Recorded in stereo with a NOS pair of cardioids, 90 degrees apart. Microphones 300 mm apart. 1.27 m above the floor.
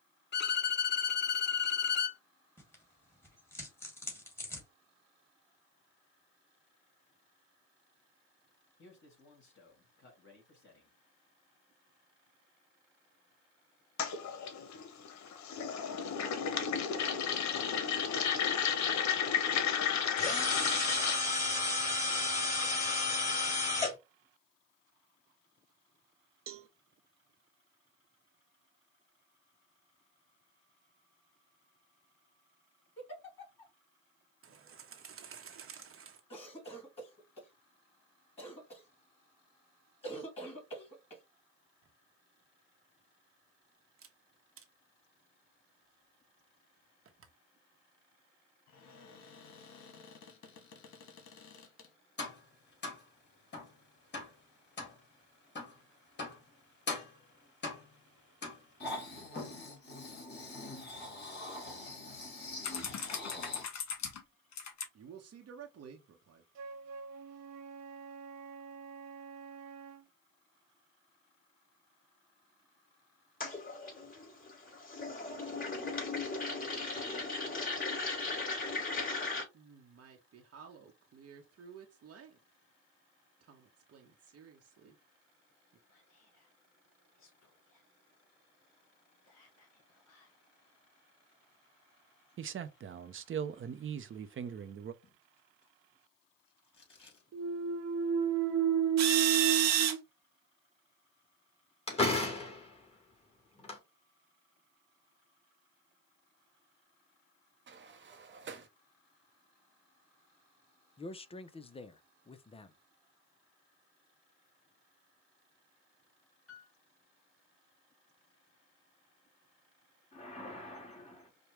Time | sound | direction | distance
0.3 | a violin | 35° left | 0.8 m
2.6 | tearing paper | 10° left | 2.0 m
8.8 | a man speaking | 40° left | 2.5 m
14.0 | a toilet flushing | 65° left | 0.9 m
20.2 | a drill | 25° left | 3.5 m
26.5 | a cowbell | 45° right | 0.5 m
33.0 | a giggle | 20° left | 3 m
34.4 | a bird | 45° right | 0.9 m
36.3 | a cough | 20° left | 3 m
41.8 | a camera shutter | 50° right | 1.0 m
48.7 | a cupboard door | 60° left | 1.3 m
52.2 | tapping | 35° left | 2 m
58.8 | snoring | 35° left | 2.5 m
62.6 | typing on a keyboard | 65° left | 1.4 m
65.0 | a man speaking | 55° right | 0.9 m
66.5 | a flute | 65° right | 0.6 m
73.4 | a toilet flushing | 30° left | 3 m
79.5 | a woman speaking | 55° right | 0.9 m
85.9 | whispering | 60° left | 1.6 m
92.4 | a man speaking | 45° right | 0.7 m
95.0 | tape being pulled | 50° left | 3 m
97.3 | a clunk | 60° right | 1.1 m
99.0 | a drill | 65° right | 0.8 m
101.9 | a door slam | 20° left | 2 m
107.7 | a sliding door | 40° right | 0.8 m
111.0 | a man speaking | 20° left | 0.6 m
116.5 | a piano | 45° left | 1.9 m
120.1 | a whoosh | 20° left | 1.7 m